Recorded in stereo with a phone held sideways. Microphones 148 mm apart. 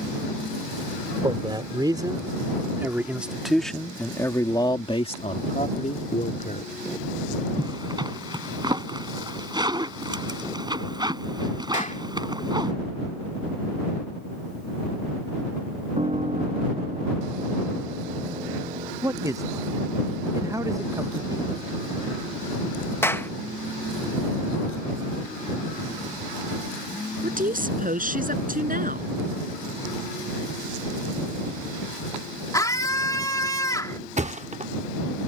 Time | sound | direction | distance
1.2 | a man speaking | 35° right (ahead or behind) | ?
7.6 | a zipper | 30° right (ahead or behind) | ?
11.7 | a clap | 60° left (ahead or behind) | ?
16.0 | a piano | 45° right (ahead or behind) | ?
19.0 | a man speaking | 20° right (ahead or behind) | ?
23.0 | a clap | 15° left (ahead or behind) | ?
27.2 | a woman speaking | 70° right (ahead or behind) | ?
32.5 | a scream | 25° left (ahead or behind) | ?
34.2 | a thud | 50° right (ahead or behind) | ?